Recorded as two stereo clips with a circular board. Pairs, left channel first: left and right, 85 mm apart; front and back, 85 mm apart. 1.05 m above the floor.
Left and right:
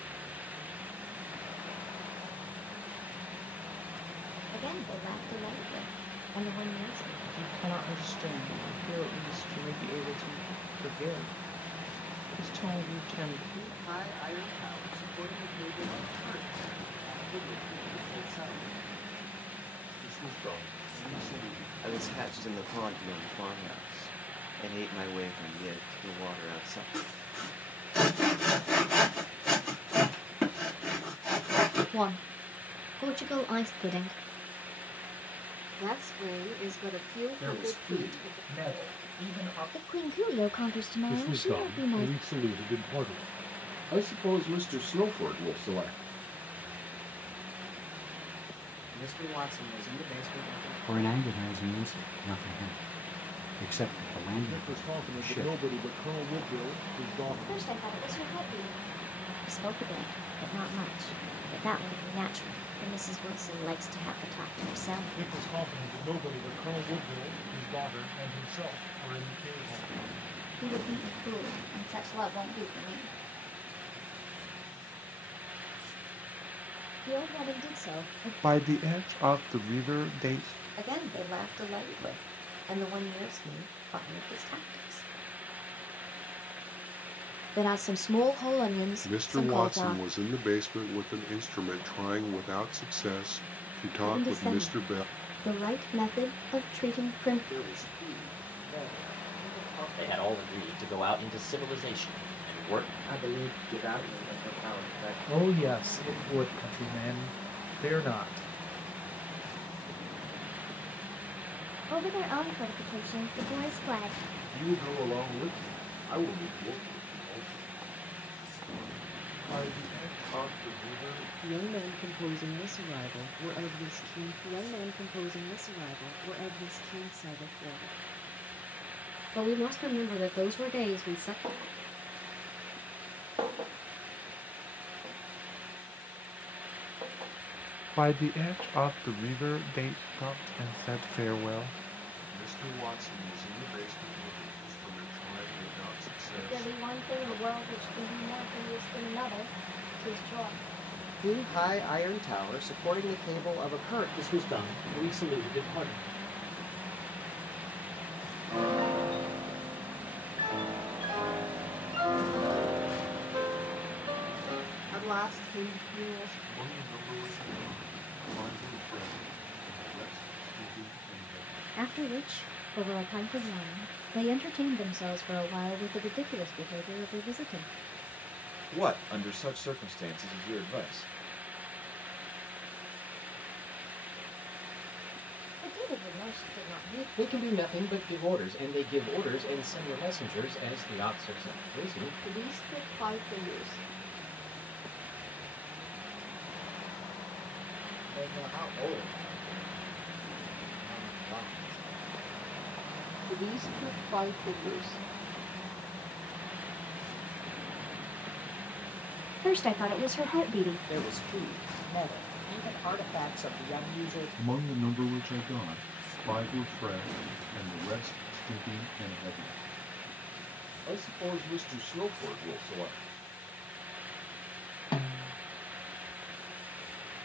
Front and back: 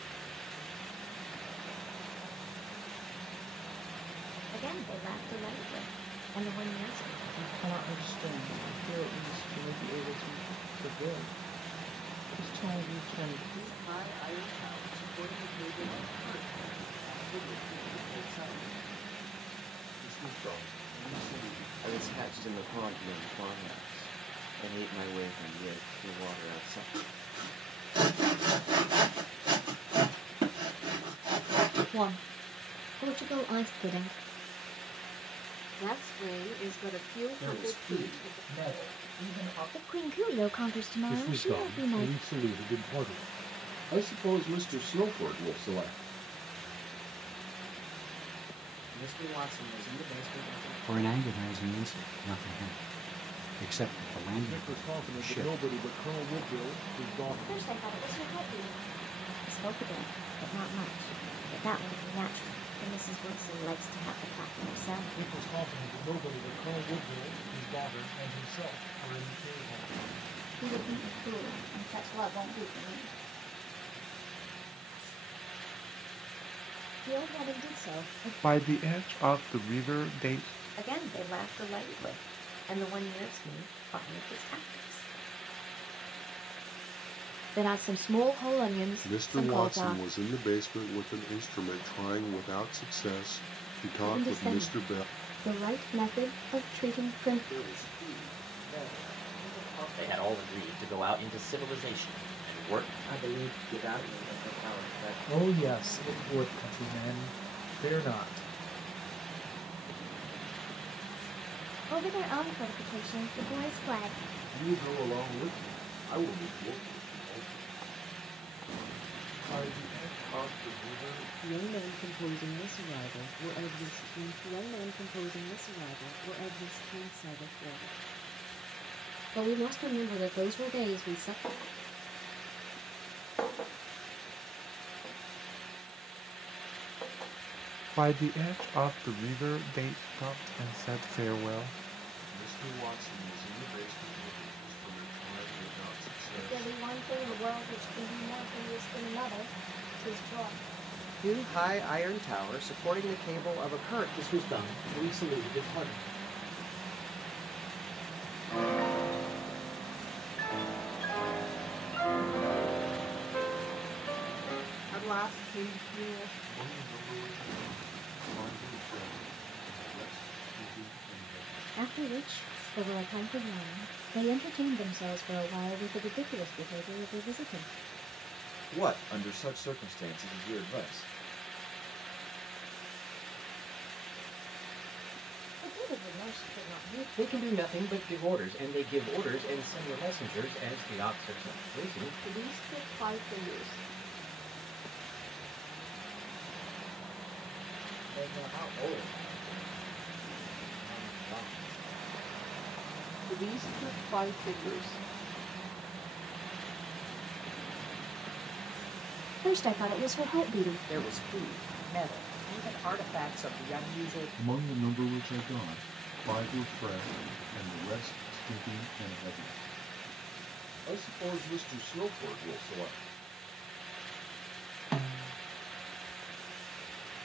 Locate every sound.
4.5 s a woman speaking: 80° left, 1.3 m
7.2 s a woman speaking: straight behind, 1.0 m
13.5 s a man speaking: straight behind, 2.5 m
20.0 s a man speaking: 155° left, 2.5 m
21.8 s a man speaking: 175° left, 1.1 m
26.9 s sawing: 170° left, 1.9 m
31.9 s a woman speaking: 175° left, 1.0 m
35.8 s a woman speaking: 60° right, 0.9 m
37.4 s a man speaking: 170° right, 2.5 m
39.7 s a woman speaking: 80° left, 0.6 m
41.1 s a man speaking: 165° right, 0.7 m
43.9 s a man speaking: 160° right, 1.1 m
48.9 s a man speaking: 165° left, 1.5 m
50.9 s a man speaking: 95° left, 0.6 m
54.5 s a man speaking: 110° right, 0.6 m
57.5 s a woman speaking: 60° left, 1.3 m
59.5 s a woman speaking: 10° right, 0.6 m
65.2 s a man speaking: 15° right, 0.8 m
70.6 s a woman speaking: straight behind, 1.4 m
77.1 s a woman speaking: 145° left, 1.0 m
78.4 s a man speaking: 70° right, 0.6 m
80.8 s a woman speaking: 70° right, 1.2 m
87.6 s a woman speaking: 115° left, 0.6 m
89.0 s a man speaking: 15° right, 0.5 m
94.0 s a woman speaking: 145° left, 1.4 m
97.5 s a man speaking: 50° left, 1.1 m
100.0 s a man speaking: 125° left, 1.5 m
103.1 s a man speaking: 170° left, 1.7 m
105.3 s a man speaking: 20° left, 0.9 m
111.9 s a woman speaking: 120° right, 0.6 m
114.4 s a man speaking: 165° right, 1.8 m
119.5 s a man speaking: 135° left, 1.9 m
121.4 s a woman speaking: straight ahead, 0.5 m
124.4 s a woman speaking: 25° left, 0.7 m
129.3 s a woman speaking: 160° left, 0.9 m
131.4 s a clink: 80° right, 0.7 m
138.0 s a man speaking: 150° left, 0.5 m
142.3 s a man speaking: straight behind, 2.5 m
146.3 s a woman speaking: 155° left, 0.8 m
151.2 s a man speaking: 90° left, 0.8 m
154.2 s a man speaking: 140° left, 1.9 m
158.5 s a piano: 65° right, 1.0 m
164.9 s a woman speaking: 55° right, 0.9 m
166.5 s a man speaking: 175° left, 2.5 m
171.8 s a woman speaking: 165° right, 1.0 m
178.7 s a man speaking: 10° left, 1.0 m
185.6 s a woman speaking: 160° left, 2.5 m
187.2 s a man speaking: 110° left, 1.4 m
192.2 s a woman speaking: 145° left, 2.0 m
198.1 s a man speaking: 165° right, 1.9 m
203.3 s a woman speaking: 85° right, 1.0 m
209.4 s a woman speaking: 160° left, 1.0 m
210.9 s a man speaking: 100° left, 1.0 m
214.4 s a man speaking: 160° right, 1.8 m
220.9 s a man speaking: 165° right, 1.6 m
224.9 s a snare drum: 90° left, 1.0 m